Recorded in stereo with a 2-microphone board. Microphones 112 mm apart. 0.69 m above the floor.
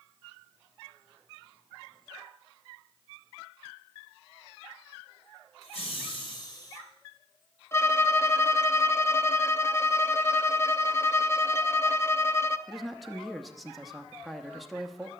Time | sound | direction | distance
5.6 | laughter | 70° left (ahead or behind) | 2.5 m
7.7 | a violin | 25° left (ahead or behind) | 0.5 m
12.7 | a man speaking | centre (ahead or behind) | 0.9 m